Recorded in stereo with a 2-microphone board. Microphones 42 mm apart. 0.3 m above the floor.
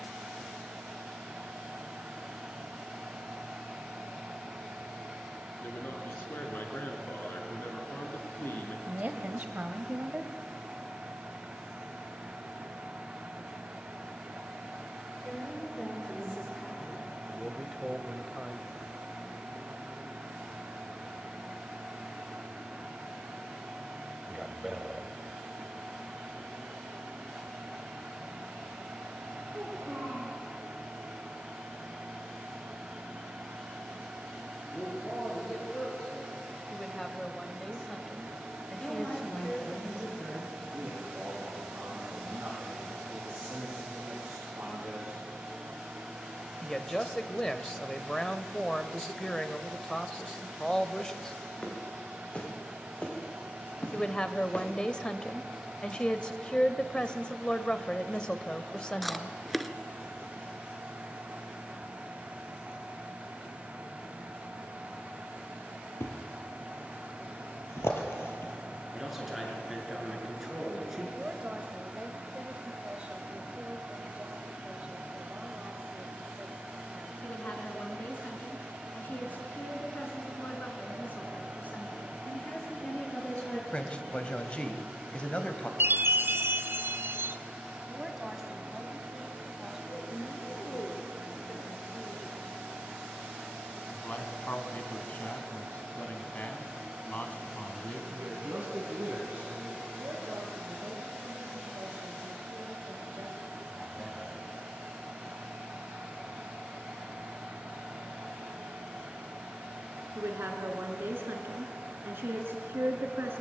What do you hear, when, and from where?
5.6 s a man speaking: 60° left (ahead or behind), 3.5 m
8.9 s a woman speaking: 40° right (ahead or behind), 1.5 m
15.2 s a woman speaking: 15° left (ahead or behind), 7 m
17.3 s a man speaking: 10° right (ahead or behind), 1.0 m
24.3 s a man speaking: 15° right (ahead or behind), 1.5 m
29.5 s a child speaking: 45° right (ahead or behind), 8.5 m
34.7 s a man speaking: 30° left (ahead or behind), 5.5 m
36.7 s a woman speaking: 10° left (ahead or behind), 1.6 m
38.8 s a woman speaking: 30° left (ahead or behind), 5.5 m
40.7 s a man speaking: 45° right (ahead or behind), 8.5 m
46.6 s a man speaking: 10° left (ahead or behind), 1.1 m
51.6 s footsteps: 25° left (ahead or behind), 7 m; by 54.7 s 30° left (ahead or behind), 3.5 m
53.9 s a woman speaking: 20° left (ahead or behind), 1.1 m
59.0 s chewing: 5° left (ahead or behind), 0.9 m
66.0 s a thud: 85° left, 3 m
69.0 s a man speaking: 5° right (ahead or behind), 5 m
71.1 s a woman speaking: 30° right (ahead or behind), 1.6 m
77.2 s a woman speaking: 45° left (ahead or behind), 3.5 m
82.3 s a woman speaking: 40° left (ahead or behind), 6 m
83.7 s a man speaking: 30° left (ahead or behind), 1.7 m
85.8 s a chime: 70° right (ahead or behind), 0.6 m
87.9 s a woman speaking: 5° right (ahead or behind), 2 m
89.9 s a woman speaking: 75° left (ahead or behind), 3.5 m
93.9 s a man speaking: 40° left (ahead or behind), 3 m
98.1 s a man speaking: 45° right (ahead or behind), 3 m
99.9 s a woman speaking: 50° right (ahead or behind), 6 m
103.7 s a man speaking: centre (ahead or behind), 2.5 m
110.2 s a woman speaking: 60° right (ahead or behind), 3 m